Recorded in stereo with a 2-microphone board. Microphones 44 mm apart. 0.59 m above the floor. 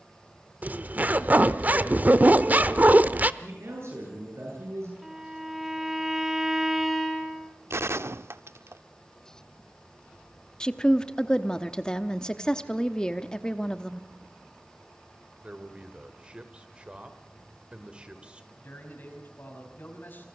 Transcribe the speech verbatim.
The answer to this question is she proved a good mother to them and successfully reared every one of them. There will be the ship's shop and the ship's. During the day which followed, Gilgamesh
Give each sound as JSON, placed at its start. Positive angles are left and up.
{"t": 0.6, "sound": "a zipper", "side_deg": -40, "distance_m": 0.8}
{"t": 3.4, "sound": "a man speaking", "side_deg": -75, "distance_m": 9.5}
{"t": 5.0, "sound": "a violin", "side_deg": -5, "distance_m": 3.0}
{"t": 7.7, "sound": "a gunshot", "side_deg": -70, "distance_m": 0.5}
{"t": 10.6, "sound": "a woman speaking", "side_deg": 15, "distance_m": 1.1}
{"t": 15.4, "sound": "a man speaking", "side_deg": -25, "distance_m": 2.0}
{"t": 18.6, "sound": "a man speaking", "side_deg": 45, "distance_m": 5.0}